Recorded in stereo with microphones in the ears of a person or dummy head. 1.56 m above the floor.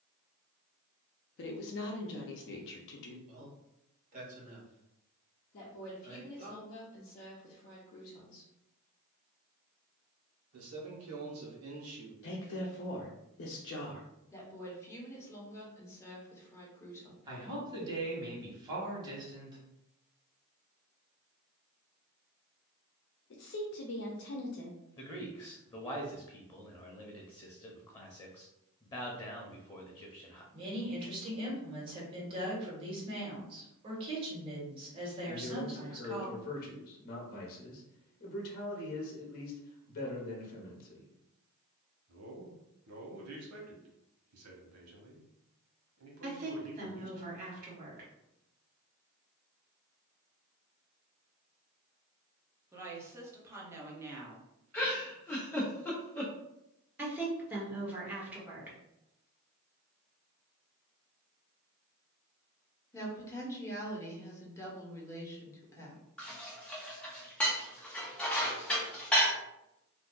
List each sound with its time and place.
1.4 s a woman speaking: 65° left (ahead or behind), 0.7 m
3.3 s a man speaking: 45° right (ahead or behind), 1.5 m
5.5 s a woman speaking: 45° left (ahead or behind), 0.8 m
10.5 s a man speaking: 80° right, 1.2 m
12.2 s a man speaking: 55° left (ahead or behind), 0.7 m
14.3 s a woman speaking: 15° left (ahead or behind), 1.2 m
17.3 s a man speaking: 25° right (ahead or behind), 1.7 m
23.3 s a woman speaking: 50° left (ahead or behind), 0.8 m
25.0 s a man speaking: 20° left (ahead or behind), 0.5 m
30.5 s a woman speaking: 30° right (ahead or behind), 1.6 m
35.2 s a man speaking: 50° left (ahead or behind), 1.0 m
42.1 s a man speaking: 75° right (ahead or behind), 1.1 m
46.2 s a woman speaking: 45° right (ahead or behind), 1.7 m
52.7 s a woman speaking: 20° right (ahead or behind), 1.1 m
54.7 s a giggle: 10° left (ahead or behind), 0.9 m
57.0 s a woman speaking: 10° right (ahead or behind), 1.2 m
62.9 s a woman speaking: 15° left (ahead or behind), 1.2 m
66.2 s dishes clattering: 5° left (ahead or behind), 0.6 m